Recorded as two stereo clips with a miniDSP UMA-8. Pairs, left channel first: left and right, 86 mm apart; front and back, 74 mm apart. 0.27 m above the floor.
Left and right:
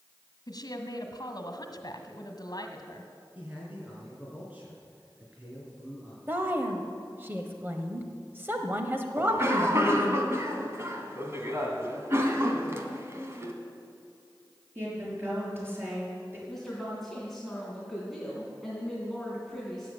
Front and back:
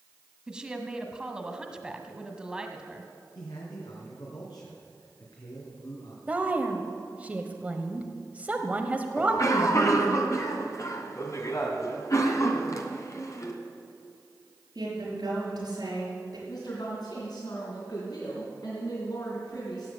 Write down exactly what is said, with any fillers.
Could she have made Apollo a hunchback, it would have delighted her. He had the eye of a vulture, and pale blue eyes. Sire, she exclaimed, someone has robbed me. He had been going to say that Mister Bonteen snarled good meal, and the new Lord Privy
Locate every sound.
0.5 s a woman speaking: 105° left, 1.6 m
3.4 s a man speaking: 20° right, 3 m
6.3 s a woman speaking: 125° right, 1.1 m
9.2 s a cough: 35° right, 2 m
14.8 s a woman speaking: 150° right, 6 m
16.5 s a woman speaking: 5° left, 3 m